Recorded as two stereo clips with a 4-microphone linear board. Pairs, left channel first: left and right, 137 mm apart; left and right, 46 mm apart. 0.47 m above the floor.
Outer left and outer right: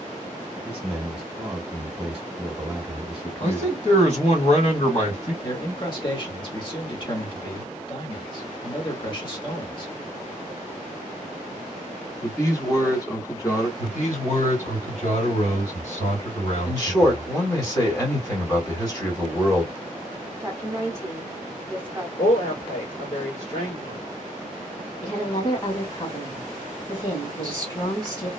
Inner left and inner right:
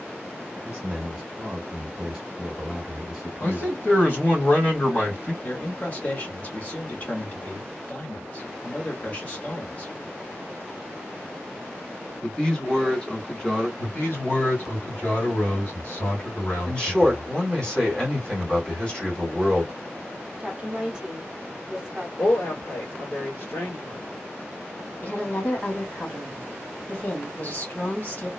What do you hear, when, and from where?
0.6 s a man speaking: 5° right (ahead or behind), 1.2 m
3.4 s a man speaking: 50° left (ahead or behind), 1.7 m
5.4 s a man speaking: 35° left (ahead or behind), 1.2 m
12.2 s a man speaking: 25° left (ahead or behind), 1.0 m
13.8 s a man speaking: 60° left (ahead or behind), 2.5 m
16.6 s a man speaking: 30° left (ahead or behind), 1.6 m
20.4 s a woman speaking: 15° right (ahead or behind), 1.3 m
22.2 s a woman speaking: 50° left (ahead or behind), 2 m
25.0 s a woman speaking: 45° left (ahead or behind), 1.9 m